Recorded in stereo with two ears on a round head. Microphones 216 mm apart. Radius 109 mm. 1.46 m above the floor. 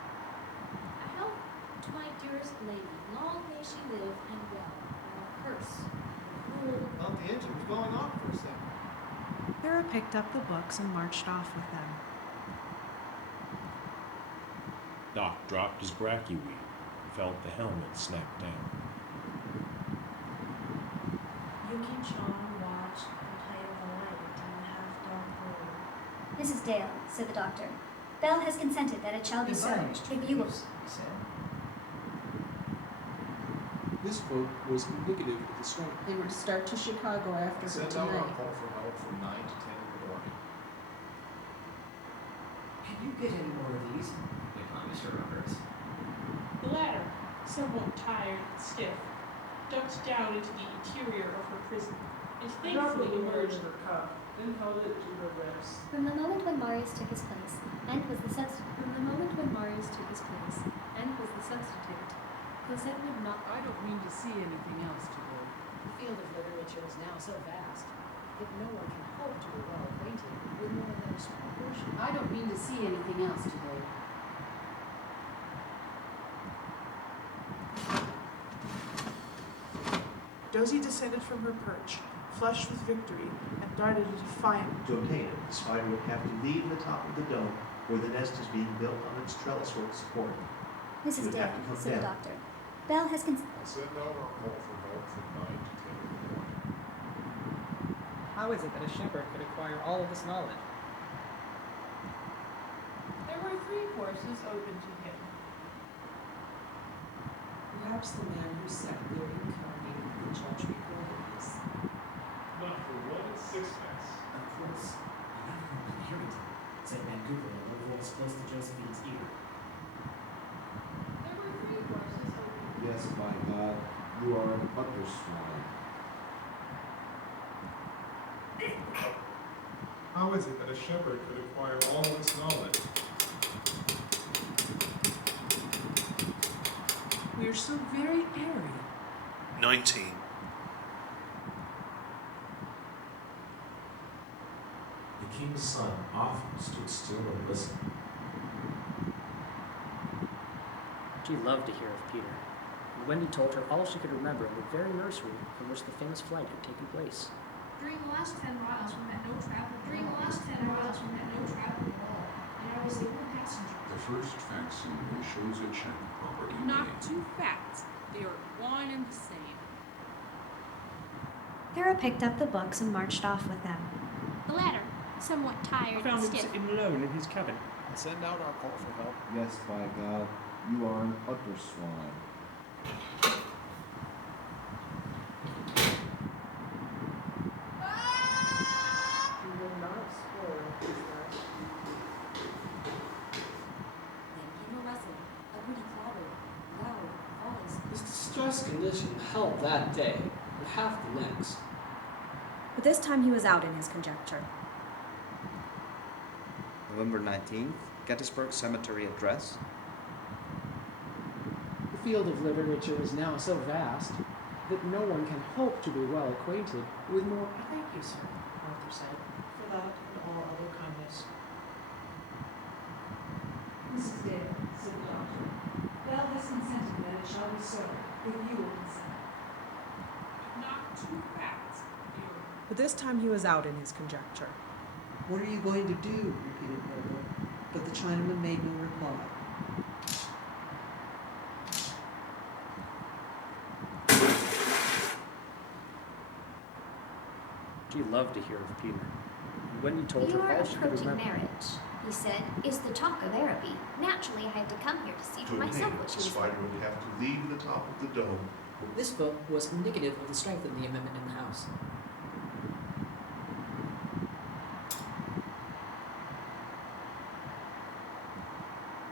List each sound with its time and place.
1.0 s a woman speaking: 45° right (ahead or behind), 1.9 m
7.0 s a man speaking: 80° left, 2 m
9.6 s a woman speaking: 55° left (ahead or behind), 0.6 m
15.2 s a man speaking: 25° right (ahead or behind), 0.7 m
21.6 s a woman speaking: 40° left (ahead or behind), 4.5 m
26.4 s a woman speaking: 5° right (ahead or behind), 2.5 m
29.4 s a man speaking: 65° left (ahead or behind), 4 m
34.0 s a man speaking: 15° right (ahead or behind), 1.2 m
36.1 s a woman speaking: 15° right (ahead or behind), 1.5 m
37.5 s a man speaking: 20° right (ahead or behind), 3 m
42.8 s a man speaking: 80° right, 4 m
46.6 s a woman speaking: 30° right (ahead or behind), 4 m
52.6 s a woman speaking: 80° right, 2.5 m
55.9 s a woman speaking: 20° right (ahead or behind), 1.8 m
58.8 s a woman speaking: 45° left (ahead or behind), 1.2 m
63.5 s a woman speaking: 50° right (ahead or behind), 0.6 m
65.9 s a woman speaking: 35° left (ahead or behind), 2 m
72.0 s a woman speaking: 25° left (ahead or behind), 1.3 m
77.7 s a drawer: centre (ahead or behind), 0.8 m
80.5 s a woman speaking: 60° left (ahead or behind), 1.3 m
84.8 s a man speaking: 35° left (ahead or behind), 1.7 m
91.0 s a woman speaking: 15° right (ahead or behind), 0.8 m
93.5 s a man speaking: 15° right (ahead or behind), 2.0 m
98.4 s a man speaking: 5° left (ahead or behind), 0.8 m
103.3 s a woman speaking: 10° left (ahead or behind), 4 m
107.7 s a woman speaking: 40° right (ahead or behind), 4.5 m
112.5 s a man speaking: 60° right (ahead or behind), 3 m
114.3 s a man speaking: 75° right (ahead or behind), 6.5 m
121.2 s a woman speaking: 75° right (ahead or behind), 1.8 m
122.8 s a man speaking: 50° right (ahead or behind), 1.2 m
128.6 s a sneeze: 85° left, 2.5 m
130.1 s a man speaking: 85° left, 4 m
131.8 s ticking: 40° right (ahead or behind), 1.4 m
137.4 s a woman speaking: 50° left (ahead or behind), 1.8 m
139.6 s a man speaking: 45° right (ahead or behind), 0.6 m
145.2 s a man speaking: 80° right, 6.5 m
151.2 s a man speaking: 50° left (ahead or behind), 0.8 m
157.8 s a woman speaking: 50° right (ahead or behind), 4.5 m
159.8 s a woman speaking: 40° right (ahead or behind), 5.5 m
163.9 s a man speaking: 80° right, 2.5 m
166.5 s a woman speaking: 40° right (ahead or behind), 0.8 m
171.7 s a woman speaking: centre (ahead or behind), 1.1 m
174.5 s a woman speaking: 65° right (ahead or behind), 0.8 m
175.9 s a man speaking: 40° right (ahead or behind), 0.7 m
177.8 s a man speaking: 25° left (ahead or behind), 0.7 m
179.3 s a man speaking: 5° right (ahead or behind), 1.1 m
182.8 s a door slam: 80° right, 3 m
187.8 s a shout: 25° left (ahead or behind), 2.5 m
189.4 s a woman speaking: 15° left (ahead or behind), 1.8 m
190.8 s footsteps: 60° right (ahead or behind), 6.5 m; by 193.6 s 50° right (ahead or behind), 8.5 m
194.3 s a woman speaking: 55° left (ahead or behind), 3 m
197.9 s a man speaking: 20° left (ahead or behind), 4 m
202.8 s a woman speaking: 45° right (ahead or behind), 0.7 m
206.9 s a man speaking: 40° left (ahead or behind), 0.7 m
211.9 s a woman speaking: 20° left (ahead or behind), 0.7 m
217.6 s a woman speaking: 85° right, 3 m
223.9 s a woman speaking: 75° right (ahead or behind), 6 m
230.4 s a woman speaking: 45° right (ahead or behind), 5.5 m
232.7 s a woman speaking: 45° right (ahead or behind), 0.5 m
235.3 s a woman speaking: 35° right (ahead or behind), 1.1 m
240.0 s dripping: 70° left (ahead or behind), 1.6 m
244.1 s a splash: 45° left (ahead or behind), 1.4 m
247.9 s a man speaking: 40° left (ahead or behind), 0.7 m
250.2 s a woman speaking: 65° left (ahead or behind), 1.4 m
255.5 s a man speaking: 55° right (ahead or behind), 3 m
258.9 s a man speaking: 45° right (ahead or behind), 1.3 m
264.9 s cutlery clinking: 70° left (ahead or behind), 4.5 m